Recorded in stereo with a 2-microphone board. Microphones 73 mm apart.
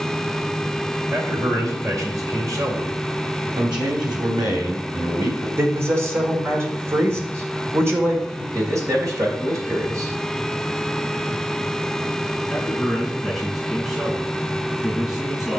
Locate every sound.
1.1 s a man speaking: 45° right (ahead or behind), 2.5 m
3.6 s a man speaking: 70° right (ahead or behind), 2 m
5.6 s a man speaking: 35° right (ahead or behind), 1.5 m
8.5 s a man speaking: 45° right (ahead or behind), 2.5 m
12.5 s a man speaking: 5° right (ahead or behind), 4 m